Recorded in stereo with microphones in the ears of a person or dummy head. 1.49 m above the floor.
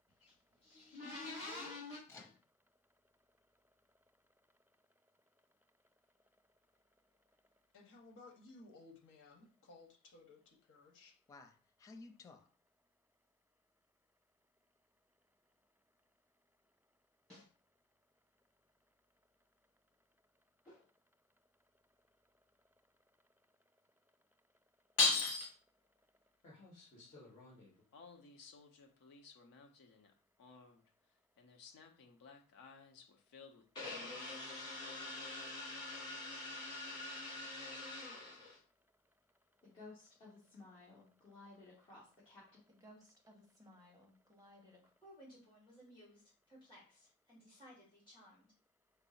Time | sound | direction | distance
0.1 | a cupboard door | 30° left (ahead or behind) | 3.5 m
2.1 | a microwave | 15° left (ahead or behind) | 0.6 m
7.7 | a woman speaking | 65° left (ahead or behind) | 1.2 m
11.3 | a man speaking | 15° left (ahead or behind) | 0.6 m
17.3 | a snare drum | 5° left (ahead or behind) | 1.9 m
20.6 | a whoosh | 25° left (ahead or behind) | 1.9 m
25.0 | breaking glass | 35° left (ahead or behind) | 1.0 m
26.4 | a man speaking | 35° left (ahead or behind) | 1.6 m
27.9 | a man speaking | 60° left (ahead or behind) | 0.8 m
33.8 | a blender | 20° left (ahead or behind) | 1.7 m
39.6 | a woman speaking | 30° left (ahead or behind) | 1.6 m
42.7 | a woman speaking | 20° right (ahead or behind) | 1.0 m
45.0 | a woman speaking | 25° left (ahead or behind) | 3 m